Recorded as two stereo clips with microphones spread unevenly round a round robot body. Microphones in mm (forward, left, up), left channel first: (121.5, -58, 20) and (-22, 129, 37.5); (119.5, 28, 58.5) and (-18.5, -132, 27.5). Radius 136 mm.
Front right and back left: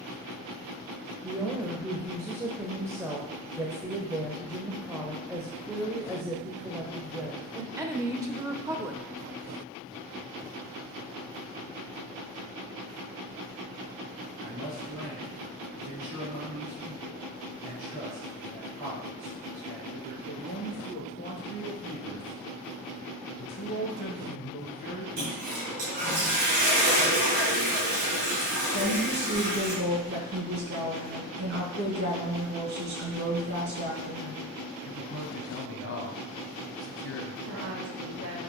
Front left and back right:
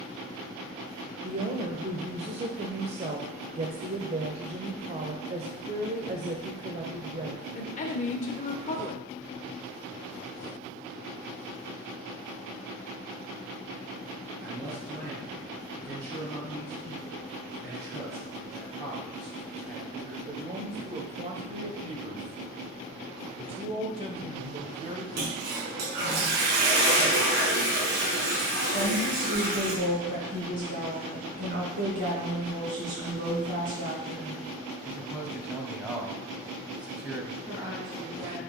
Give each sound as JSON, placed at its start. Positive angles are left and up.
{"t": 1.2, "sound": "a woman speaking", "azimuth_deg": -155, "distance_m": 1.1}
{"t": 7.5, "sound": "a woman speaking", "azimuth_deg": 60, "distance_m": 0.9}
{"t": 14.4, "sound": "a man speaking", "azimuth_deg": 170, "distance_m": 5.0}
{"t": 20.3, "sound": "a man speaking", "azimuth_deg": -85, "distance_m": 1.7}
{"t": 25.2, "sound": "a toilet flushing", "azimuth_deg": -170, "distance_m": 4.5}
{"t": 28.7, "sound": "a woman speaking", "azimuth_deg": 180, "distance_m": 3.0}
{"t": 34.9, "sound": "a man speaking", "azimuth_deg": -50, "distance_m": 2.0}
{"t": 37.5, "sound": "a woman speaking", "azimuth_deg": 160, "distance_m": 2.5}